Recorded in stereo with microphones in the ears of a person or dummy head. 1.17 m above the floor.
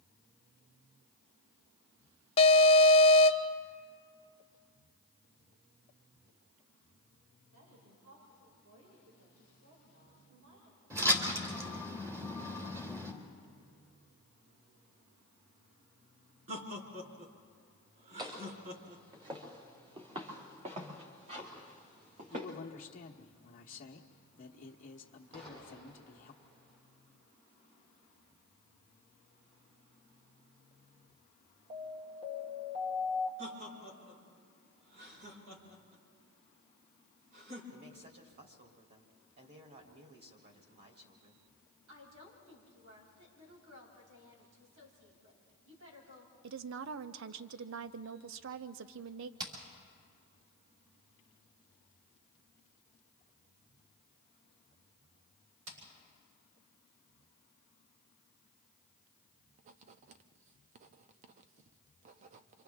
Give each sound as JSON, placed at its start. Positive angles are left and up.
{"t": 2.4, "sound": "an alarm", "side_deg": 35, "distance_m": 1.0}
{"t": 7.5, "sound": "a woman speaking", "side_deg": -80, "distance_m": 5.5}
{"t": 10.9, "sound": "a splash", "side_deg": -15, "distance_m": 3.0}
{"t": 16.5, "sound": "laughter", "side_deg": -40, "distance_m": 3.0}
{"t": 18.2, "sound": "footsteps", "side_deg": -25, "distance_m": 5.5}
{"t": 22.3, "sound": "a man speaking", "side_deg": 45, "distance_m": 1.2}
{"t": 25.3, "sound": "an explosion", "side_deg": -35, "distance_m": 8.5}
{"t": 31.7, "sound": "an alarm", "side_deg": -30, "distance_m": 1.8}
{"t": 33.4, "sound": "laughter", "side_deg": -55, "distance_m": 5.5}
{"t": 37.7, "sound": "a man speaking", "side_deg": -45, "distance_m": 3.0}
{"t": 41.9, "sound": "a woman speaking", "side_deg": -85, "distance_m": 6.5}
{"t": 46.4, "sound": "a woman speaking", "side_deg": -70, "distance_m": 0.6}
{"t": 49.4, "sound": "hammering", "side_deg": -25, "distance_m": 5.0}
{"t": 55.7, "sound": "hammering", "side_deg": -70, "distance_m": 6.0}
{"t": 59.6, "sound": "writing", "side_deg": -50, "distance_m": 0.7}